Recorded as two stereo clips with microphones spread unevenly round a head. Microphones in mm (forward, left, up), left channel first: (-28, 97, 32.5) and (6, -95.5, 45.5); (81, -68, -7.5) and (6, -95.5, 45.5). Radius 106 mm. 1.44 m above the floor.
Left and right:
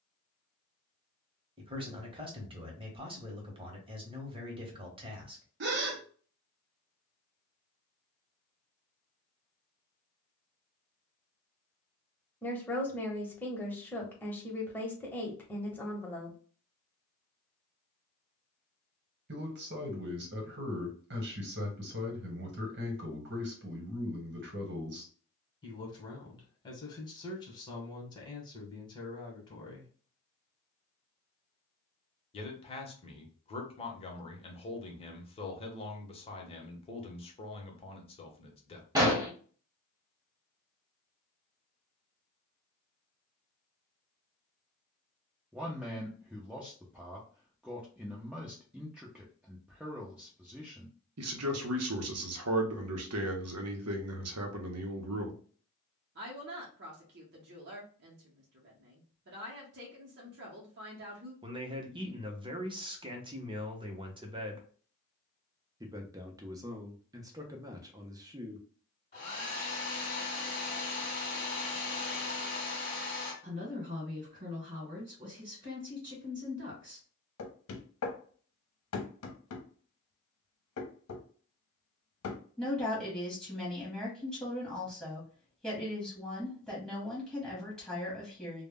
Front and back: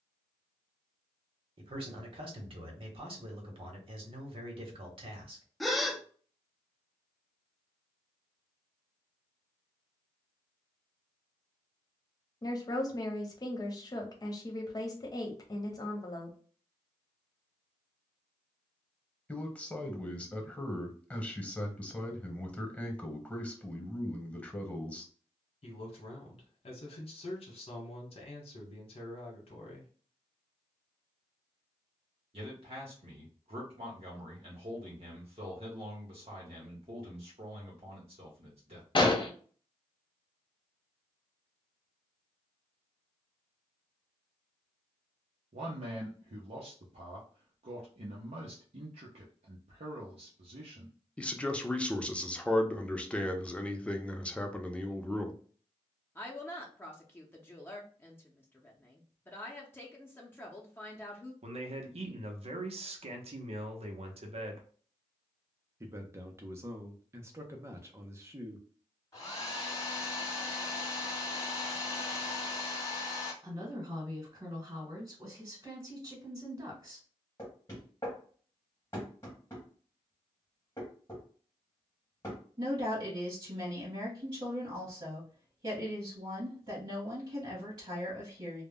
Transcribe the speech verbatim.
A person unaccustomed to it may possibly look upon it as no very difficult task. Nurse Rosemary's fingers shook as she replaced the eighth in its envelope. He looked sideways at her as she sat beside him with her ankle gracefully ruling the treadles. He looked round, as if in search of someone to answer the interrogatory. Yet it passed me, gripped Montgomery, and holding him, fell headlong beside him and pulled him sprawling upon itself in its depths. One man who lost the path got in a most intricate and perilous position. He suggests resources as hard to understand as anything that has happened in the old room. I will not prosecute the jeweler, answered Mister Redmayne, but I have taken some trouble to find out who... When they had eaten a very scanty meal, they went to bed. He bent down to his own and struck a match on his shoe. Another hobby of Colonel Howard's was his fancy chickens and ducks. No doubt it is to many American children also, yet it is one that no one can ever tire of hearing.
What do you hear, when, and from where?
1.6 s a man speaking: 145° right, 0.9 m
5.6 s a gasp: 50° right, 0.5 m
12.4 s a woman speaking: 20° left, 0.8 m
19.3 s a man speaking: 45° right, 1.1 m
25.6 s a man speaking: 30° left, 0.9 m
32.3 s a man speaking: 160° left, 0.8 m
39.0 s an explosion: 10° right, 0.8 m
45.5 s a man speaking: 165° right, 0.5 m
51.2 s a man speaking: 70° right, 0.6 m
56.1 s a woman speaking: 40° right, 0.7 m
61.4 s a man speaking: 145° right, 0.7 m
65.8 s a man speaking: 150° right, 0.5 m
69.1 s a hair dryer: 120° left, 1.4 m
73.4 s a woman speaking: 125° right, 1.1 m
77.4 s knocking: 90° left, 0.7 m
82.6 s a woman speaking: 170° right, 0.9 m